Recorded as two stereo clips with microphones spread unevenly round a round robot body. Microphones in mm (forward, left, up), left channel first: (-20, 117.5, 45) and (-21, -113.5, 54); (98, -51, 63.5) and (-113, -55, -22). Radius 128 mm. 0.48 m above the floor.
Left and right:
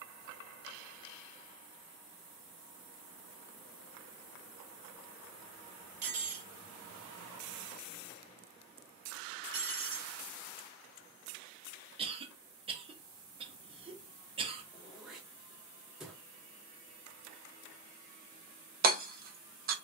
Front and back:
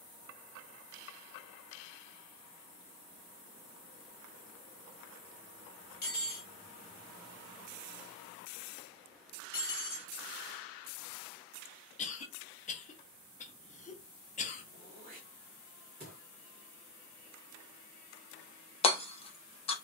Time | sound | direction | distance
6.0 | cutlery clinking | 55° right | 1.0 m
12.0 | a cough | 60° right | 0.7 m
14.7 | throat clearing | straight behind | 1.1 m
18.8 | hammering | 75° right | 0.7 m